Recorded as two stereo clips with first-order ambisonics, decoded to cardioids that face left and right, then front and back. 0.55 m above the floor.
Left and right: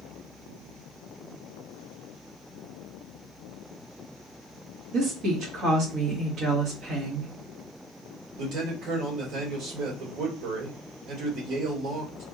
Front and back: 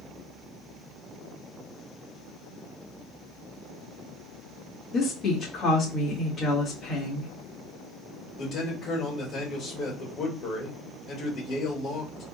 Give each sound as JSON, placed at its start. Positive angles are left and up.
{"t": 4.9, "sound": "a woman speaking", "azimuth_deg": -60, "distance_m": 1.8}
{"t": 8.4, "sound": "a man speaking", "azimuth_deg": -55, "distance_m": 2.0}